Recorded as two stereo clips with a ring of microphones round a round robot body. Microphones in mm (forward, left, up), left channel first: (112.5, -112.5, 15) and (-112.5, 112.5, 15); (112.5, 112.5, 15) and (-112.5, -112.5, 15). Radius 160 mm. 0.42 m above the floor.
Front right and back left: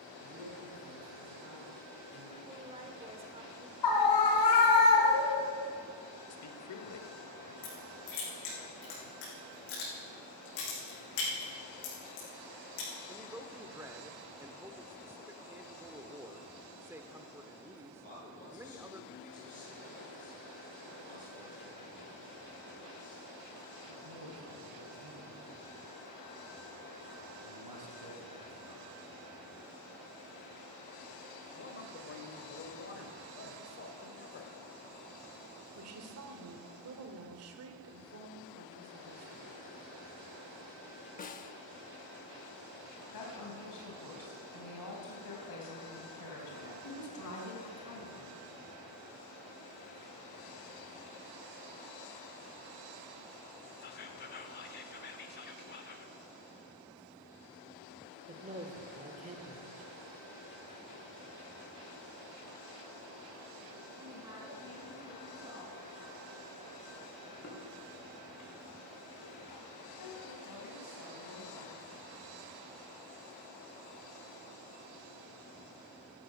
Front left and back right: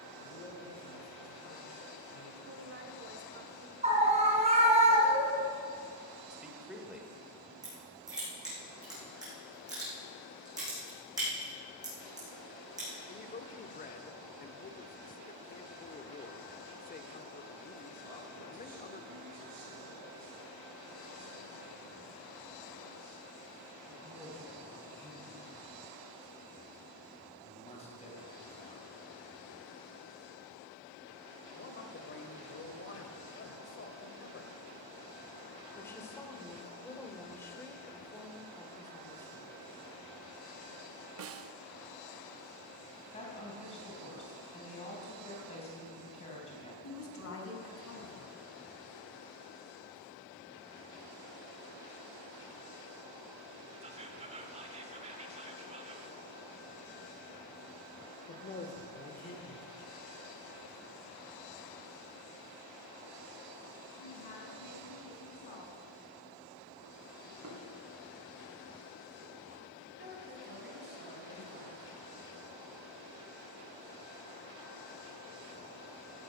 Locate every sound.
0.2 s a man speaking: 60° left, 6.5 m
2.5 s a woman speaking: 160° right, 1.4 m
3.8 s a scream: 65° right, 4 m
6.3 s a man speaking: 50° right, 1.6 m
7.6 s crushing: 55° right, 7.5 m
13.1 s a man speaking: 60° left, 0.9 m
18.0 s a man speaking: 110° right, 6.5 m
23.9 s a man speaking: 130° left, 3.5 m
27.4 s a man speaking: 115° left, 3 m
31.5 s a man speaking: straight ahead, 2.5 m
35.8 s a woman speaking: 125° left, 1.5 m
41.2 s a snare drum: 105° right, 0.6 m
43.1 s a woman speaking: 25° right, 3 m
46.8 s a woman speaking: straight ahead, 3.5 m
53.8 s whispering: 80° right, 1.4 m
58.3 s a man speaking: 85° left, 1.2 m
64.0 s a woman speaking: 55° left, 4 m
67.4 s footsteps: 100° right, 5 m; by 69.7 s 60° right, 4 m
70.0 s a woman speaking: 75° right, 3.5 m